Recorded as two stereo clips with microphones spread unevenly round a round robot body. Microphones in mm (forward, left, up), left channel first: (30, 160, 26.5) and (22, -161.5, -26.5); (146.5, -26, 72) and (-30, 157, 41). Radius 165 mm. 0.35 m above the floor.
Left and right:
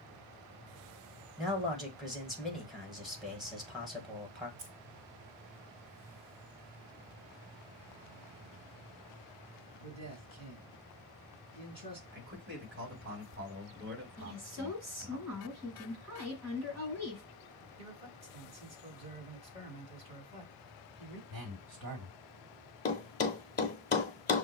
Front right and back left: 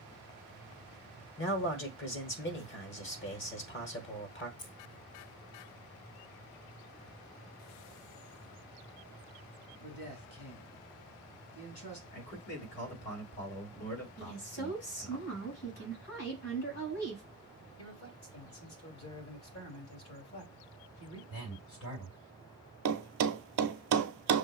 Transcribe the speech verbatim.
Now logic presents many kinds of space as possible apart. The Death King. In trust, I quickly be called upon Apollo, Lord of He is so small he can hide under a leaf. He reflects things since to observe and experiment is to reflect. He re- then startled.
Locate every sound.
1.4 s a man speaking: 10° right, 1.5 m
4.6 s keys jangling: 80° right, 1.7 m
9.8 s a man speaking: 25° right, 3 m
12.1 s a man speaking: 45° right, 2.5 m
14.2 s a woman speaking: 15° right, 4 m
17.8 s a man speaking: 30° right, 3 m
21.3 s a man speaking: 65° right, 2 m
22.9 s a thud: 140° left, 0.6 m